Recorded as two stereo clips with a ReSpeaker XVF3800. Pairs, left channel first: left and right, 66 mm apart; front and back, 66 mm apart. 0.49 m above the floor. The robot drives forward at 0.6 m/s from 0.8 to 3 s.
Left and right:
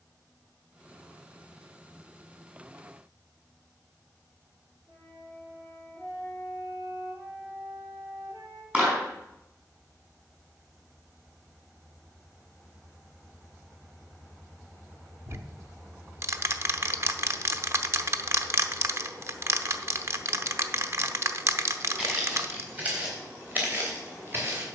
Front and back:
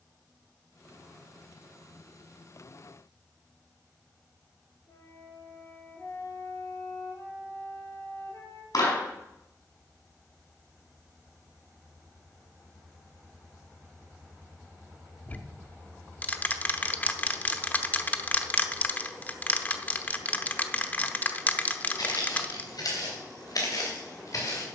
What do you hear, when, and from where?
4.9 s a flute: 45° right, 6.5 m
8.7 s a clap: 15° right, 5 m
15.3 s ticking: 60° right, 0.7 m
22.0 s footsteps: 15° right, 3.5 m; by 24.6 s 35° right, 4 m